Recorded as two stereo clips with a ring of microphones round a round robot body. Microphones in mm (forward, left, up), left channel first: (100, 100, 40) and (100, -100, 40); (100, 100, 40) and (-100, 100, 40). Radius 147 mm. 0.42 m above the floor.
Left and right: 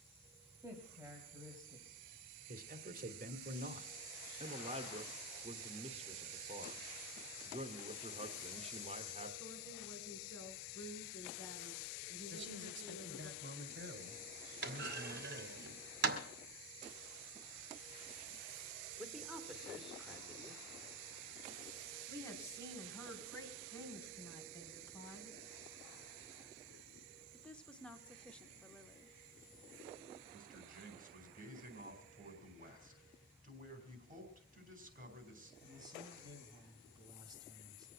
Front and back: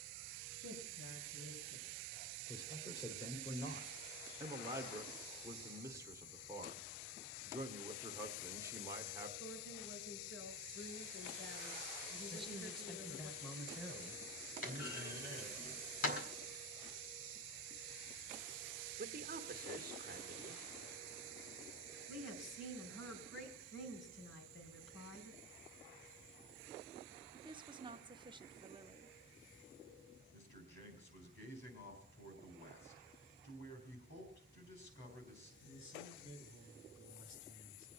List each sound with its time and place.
0.6 s a man speaking: 15° right, 3.5 m
2.5 s a man speaking: 65° right, 1.5 m
4.4 s a man speaking: 115° right, 1.1 m
9.4 s a woman speaking: 20° left, 4.5 m
12.3 s a man speaking: 90° right, 1.4 m
14.6 s a clunk: 60° right, 2.0 m
19.0 s a man speaking: straight behind, 1.1 m
22.1 s a woman speaking: 15° left, 4.5 m
27.3 s a woman speaking: 165° left, 0.8 m
30.3 s a man speaking: 45° right, 4.5 m
35.6 s a man speaking: 20° right, 4 m